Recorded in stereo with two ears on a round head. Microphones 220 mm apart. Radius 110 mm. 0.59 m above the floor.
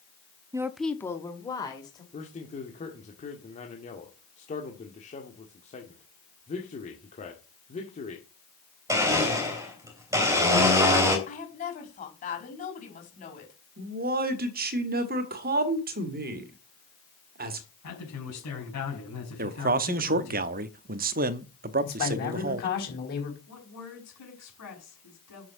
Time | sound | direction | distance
0.5 | a woman speaking | 15° right (ahead or behind) | 0.6 m
2.1 | a man speaking | 30° left (ahead or behind) | 1.4 m
8.9 | a blender | 15° right (ahead or behind) | 3.5 m
11.3 | a woman speaking | 35° left (ahead or behind) | 4.5 m
13.8 | a man speaking | 40° right (ahead or behind) | 1.7 m
17.8 | a man speaking | 70° left (ahead or behind) | 5 m
19.4 | a man speaking | 35° right (ahead or behind) | 0.7 m
21.8 | a man speaking | 40° left (ahead or behind) | 4.5 m
23.5 | a woman speaking | 75° left (ahead or behind) | 6 m